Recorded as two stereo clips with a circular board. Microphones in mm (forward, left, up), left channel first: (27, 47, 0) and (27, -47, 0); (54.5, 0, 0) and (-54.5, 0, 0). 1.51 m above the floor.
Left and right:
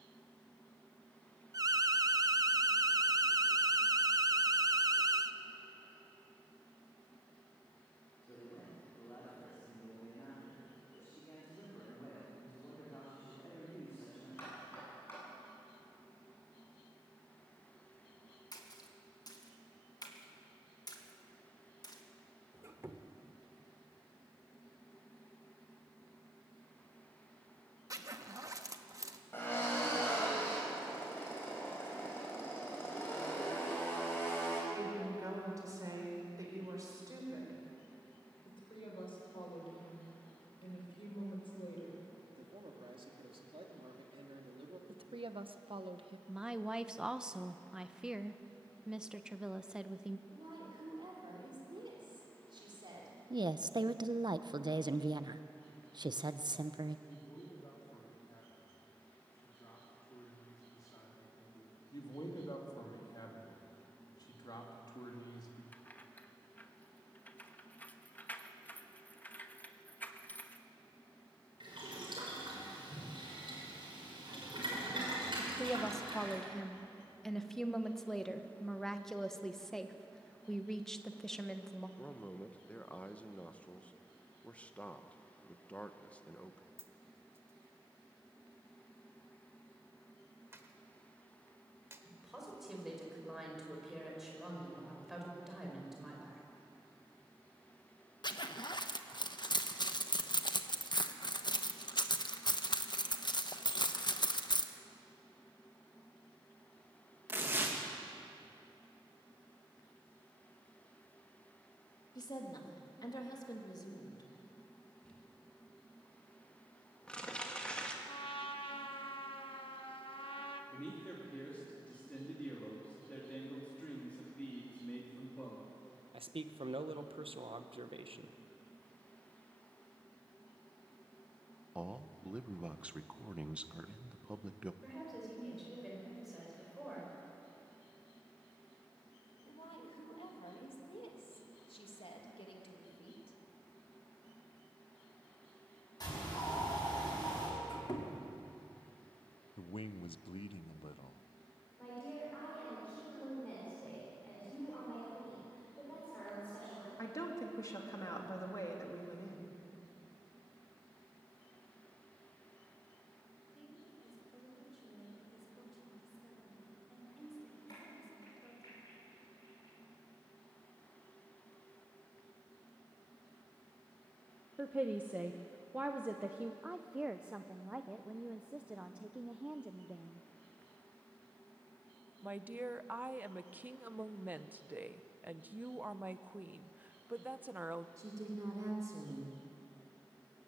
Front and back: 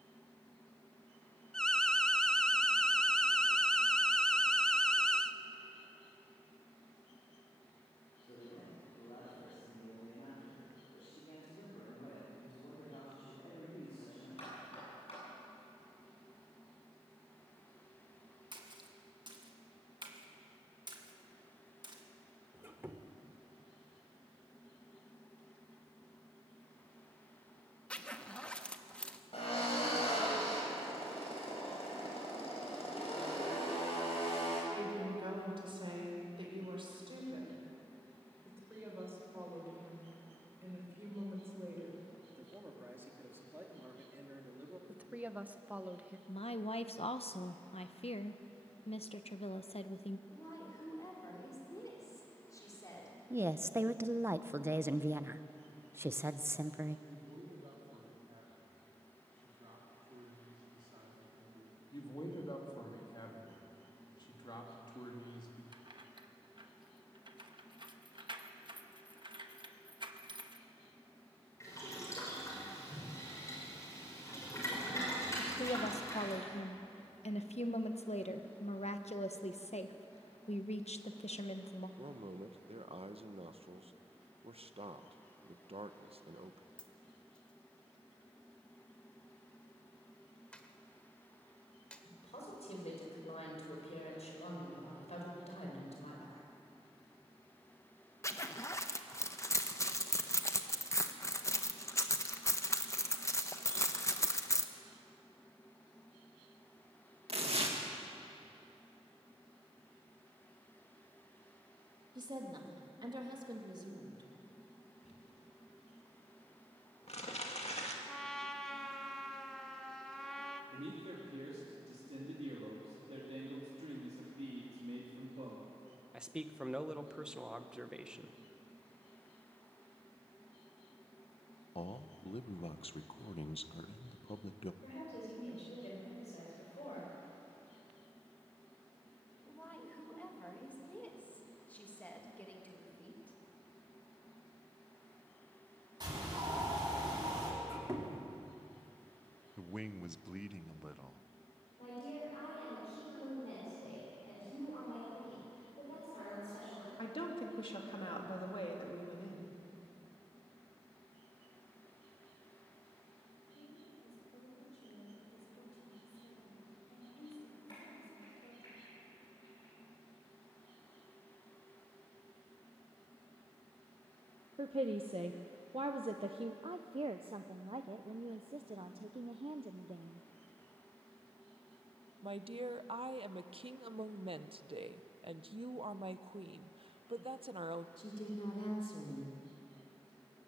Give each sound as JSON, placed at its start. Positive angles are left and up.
{"t": 1.5, "sound": "an alarm", "azimuth_deg": -80, "distance_m": 0.6}
{"t": 8.2, "sound": "a man speaking", "azimuth_deg": 25, "distance_m": 4.5}
{"t": 14.4, "sound": "knocking", "azimuth_deg": 25, "distance_m": 8.5}
{"t": 18.5, "sound": "a splash", "azimuth_deg": 135, "distance_m": 1.7}
{"t": 22.5, "sound": "a squeak", "azimuth_deg": -125, "distance_m": 1.3}
{"t": 27.9, "sound": "a zipper", "azimuth_deg": -75, "distance_m": 1.0}
{"t": 29.3, "sound": "a drill", "azimuth_deg": 25, "distance_m": 5.5}
{"t": 34.7, "sound": "a woman speaking", "azimuth_deg": -140, "distance_m": 5.0}
{"t": 38.5, "sound": "a woman speaking", "azimuth_deg": 110, "distance_m": 6.0}
{"t": 42.3, "sound": "a man speaking", "azimuth_deg": -110, "distance_m": 2.5}
{"t": 44.9, "sound": "a woman speaking", "azimuth_deg": -105, "distance_m": 1.0}
{"t": 46.3, "sound": "a woman speaking", "azimuth_deg": -10, "distance_m": 0.9}
{"t": 50.3, "sound": "a woman speaking", "azimuth_deg": -60, "distance_m": 4.5}
{"t": 53.3, "sound": "a woman speaking", "azimuth_deg": -115, "distance_m": 0.7}
{"t": 57.1, "sound": "a man speaking", "azimuth_deg": 140, "distance_m": 3.5}
{"t": 61.9, "sound": "a man speaking", "azimuth_deg": 45, "distance_m": 3.0}
{"t": 65.7, "sound": "keys jangling", "azimuth_deg": 155, "distance_m": 1.0}
{"t": 71.6, "sound": "boiling", "azimuth_deg": -60, "distance_m": 5.5}
{"t": 75.4, "sound": "a woman speaking", "azimuth_deg": 5, "distance_m": 1.2}
{"t": 82.0, "sound": "a man speaking", "azimuth_deg": 165, "distance_m": 0.9}
{"t": 86.8, "sound": "a dropped coin", "azimuth_deg": -70, "distance_m": 1.3}
{"t": 92.0, "sound": "a woman speaking", "azimuth_deg": -5, "distance_m": 5.0}
{"t": 98.2, "sound": "a zipper", "azimuth_deg": 60, "distance_m": 1.0}
{"t": 103.7, "sound": "a bicycle bell", "azimuth_deg": -20, "distance_m": 4.0}
{"t": 107.3, "sound": "tearing paper", "azimuth_deg": -155, "distance_m": 2.5}
{"t": 112.2, "sound": "a woman speaking", "azimuth_deg": 130, "distance_m": 3.0}
{"t": 115.0, "sound": "crumpling", "azimuth_deg": 10, "distance_m": 2.0}
{"t": 118.1, "sound": "a trumpet", "azimuth_deg": 85, "distance_m": 1.3}
{"t": 120.7, "sound": "a man speaking", "azimuth_deg": 165, "distance_m": 3.0}
{"t": 126.1, "sound": "a man speaking", "azimuth_deg": -100, "distance_m": 1.0}
{"t": 131.8, "sound": "a man speaking", "azimuth_deg": -15, "distance_m": 0.8}
{"t": 134.8, "sound": "a woman speaking", "azimuth_deg": -5, "distance_m": 7.5}
{"t": 139.5, "sound": "a woman speaking", "azimuth_deg": 75, "distance_m": 2.5}
{"t": 146.0, "sound": "a bird", "azimuth_deg": 130, "distance_m": 7.0}
{"t": 147.6, "sound": "a squeak", "azimuth_deg": 125, "distance_m": 2.5}
{"t": 149.6, "sound": "a man speaking", "azimuth_deg": 95, "distance_m": 0.5}
{"t": 151.8, "sound": "a woman speaking", "azimuth_deg": 15, "distance_m": 5.5}
{"t": 157.0, "sound": "a woman speaking", "azimuth_deg": 35, "distance_m": 2.5}
{"t": 163.6, "sound": "a woman speaking", "azimuth_deg": -5, "distance_m": 5.0}
{"t": 167.7, "sound": "a crack", "azimuth_deg": 45, "distance_m": 7.0}
{"t": 174.6, "sound": "a woman speaking", "azimuth_deg": -160, "distance_m": 0.8}
{"t": 176.6, "sound": "a woman speaking", "azimuth_deg": -165, "distance_m": 0.5}
{"t": 182.2, "sound": "a woman speaking", "azimuth_deg": -160, "distance_m": 0.6}
{"t": 188.0, "sound": "a woman speaking", "azimuth_deg": -35, "distance_m": 2.5}